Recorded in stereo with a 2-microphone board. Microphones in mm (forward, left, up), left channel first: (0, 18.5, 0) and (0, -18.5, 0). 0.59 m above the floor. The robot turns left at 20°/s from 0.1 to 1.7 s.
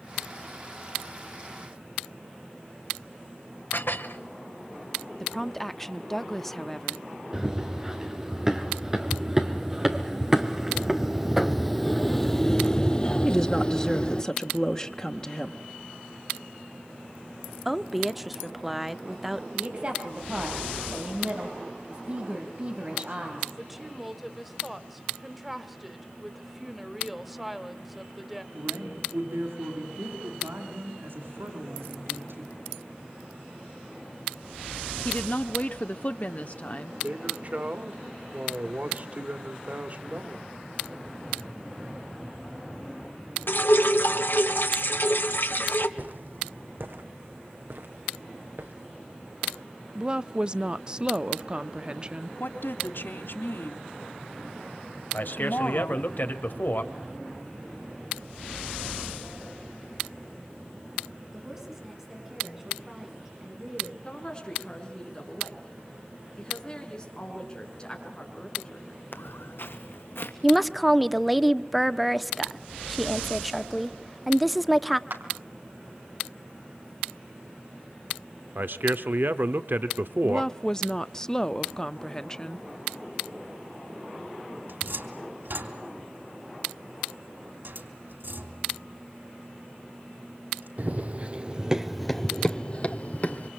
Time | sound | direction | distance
3.7 | dishes clattering | 70° left (ahead or behind) | 1.5 m
5.2 | a woman speaking | 10° left (ahead or behind) | 0.7 m
7.3 | running footsteps | 15° right (ahead or behind) | 3 m
13.2 | a woman speaking | 25° left (ahead or behind) | 1.4 m
17.6 | a woman speaking | 5° right (ahead or behind) | 0.9 m
19.5 | a woman speaking | 35° right (ahead or behind) | 4 m
23.6 | a woman speaking | centre (ahead or behind) | 1.7 m
28.5 | a woman speaking | 75° right (ahead or behind) | 5.5 m
35.0 | a woman speaking | 50° left (ahead or behind) | 1.0 m
37.0 | a man speaking | 40° right (ahead or behind) | 2 m
43.5 | dripping | 75° left (ahead or behind) | 1.8 m
46.0 | footsteps | 55° right (ahead or behind) | 1.4 m
50.0 | a woman speaking | 20° right (ahead or behind) | 0.6 m
52.4 | a woman speaking | 75° left (ahead or behind) | 3.5 m
55.1 | a man speaking | 60° left (ahead or behind) | 2 m
61.3 | a woman speaking | 10° right (ahead or behind) | 6.5 m
64.0 | a woman speaking | 20° left (ahead or behind) | 6 m
69.1 | footsteps | 70° left (ahead or behind) | 1.4 m
70.4 | a woman speaking | centre (ahead or behind) | 0.9 m
75.1 | a clap | 75° right (ahead or behind) | 3.5 m
78.5 | a man speaking | 60° right (ahead or behind) | 1.2 m
80.2 | a woman speaking | 20° left (ahead or behind) | 0.6 m
84.7 | a cupboard door | 70° right (ahead or behind) | 3 m
90.8 | running footsteps | 50° right (ahead or behind) | 0.9 m